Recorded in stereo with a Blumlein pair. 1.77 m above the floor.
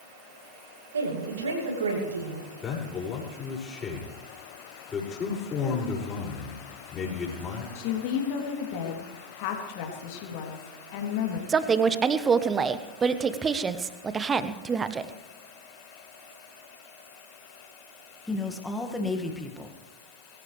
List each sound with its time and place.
0.9 s a woman speaking: 70° right, 8 m
2.6 s a man speaking: 20° left, 6.5 m
7.8 s a woman speaking: 45° left, 3.5 m
11.5 s a woman speaking: 20° right, 1.2 m
18.3 s a woman speaking: 10° left, 2 m